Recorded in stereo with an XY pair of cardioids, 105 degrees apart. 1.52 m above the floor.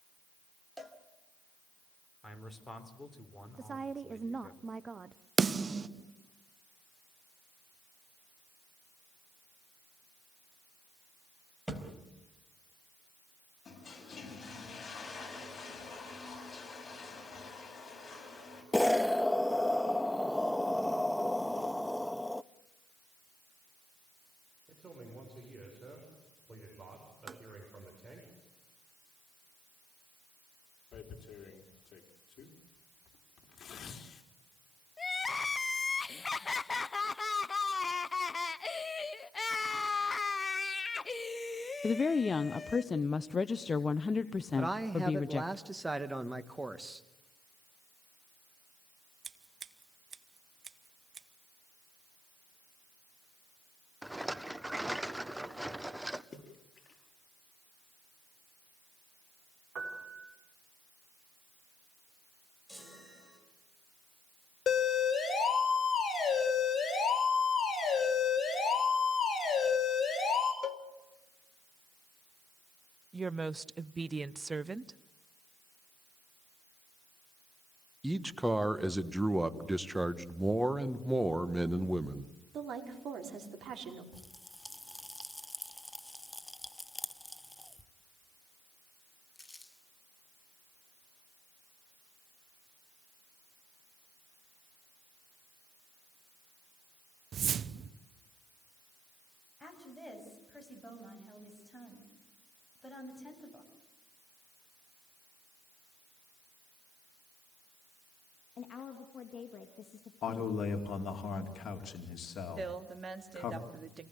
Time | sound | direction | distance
0.8 | a cowbell | 5° right | 2.5 m
2.2 | a man speaking | 5° left | 4 m
3.6 | a woman speaking | 30° right | 0.8 m
5.4 | a snare drum | 35° right | 1.1 m
11.7 | a thud | 5° right | 4.5 m
13.7 | a toilet flushing | 35° left | 8.5 m
18.7 | an explosion | 5° left | 0.6 m
24.7 | a man speaking | 30° right | 7 m
27.3 | tapping | 45° right | 1.5 m
30.9 | tearing paper | 55° left | 3.5 m
35.0 | crying | 25° left | 0.9 m
41.8 | a woman speaking | 30° left | 0.7 m
44.6 | a man speaking | 15° right | 1.7 m
49.2 | scissors | 40° right | 1.7 m
54.0 | a rattle | 5° right | 1.2 m
56.3 | a splash | 40° left | 5.5 m
59.8 | a piano | 45° right | 5.5 m
62.7 | a chime | straight ahead | 9.5 m
64.7 | a siren | 45° left | 8 m
70.6 | a cowbell | 60° left | 0.8 m
73.1 | a woman speaking | 25° right | 0.7 m
78.0 | a man speaking | 10° right | 1.4 m
82.5 | a woman speaking | 60° right | 4.5 m
84.1 | a pop | 5° left | 1.1 m
89.3 | crumpling | 15° left | 8 m
97.3 | a whoosh | 55° right | 1.0 m
99.6 | a woman speaking | 5° left | 8 m
108.6 | a woman speaking | 50° left | 2 m
110.2 | a man speaking | 60° left | 2.5 m
112.6 | a woman speaking | 40° right | 2.5 m